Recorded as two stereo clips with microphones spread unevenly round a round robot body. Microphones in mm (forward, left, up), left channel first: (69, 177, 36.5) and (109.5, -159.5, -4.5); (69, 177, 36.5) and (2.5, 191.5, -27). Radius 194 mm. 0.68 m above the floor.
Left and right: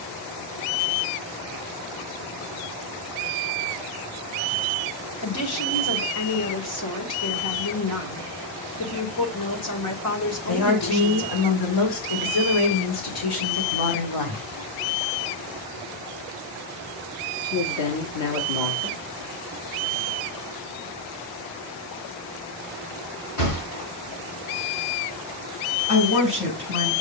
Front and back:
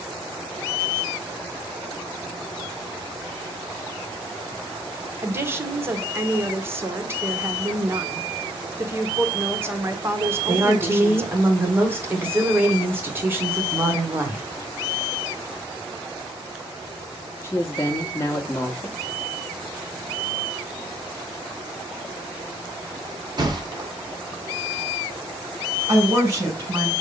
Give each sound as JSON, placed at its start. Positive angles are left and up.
{"t": 5.2, "sound": "a woman speaking", "azimuth_deg": 150, "distance_m": 1.4}
{"t": 10.5, "sound": "a woman speaking", "azimuth_deg": 135, "distance_m": 1.8}
{"t": 17.4, "sound": "a man speaking", "azimuth_deg": 70, "distance_m": 1.5}
{"t": 23.4, "sound": "a thud", "azimuth_deg": 155, "distance_m": 3.0}
{"t": 25.9, "sound": "a woman speaking", "azimuth_deg": 160, "distance_m": 4.0}